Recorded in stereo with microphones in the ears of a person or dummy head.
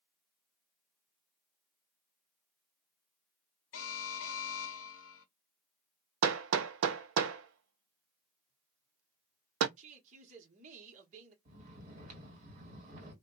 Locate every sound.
3.7 s an alarm: 75° left (ahead or behind), 0.8 m
6.2 s hammering: 85° right, 0.5 m
9.8 s a man speaking: 45° right (ahead or behind), 1.2 m
11.4 s snoring: 50° right (ahead or behind), 1.7 m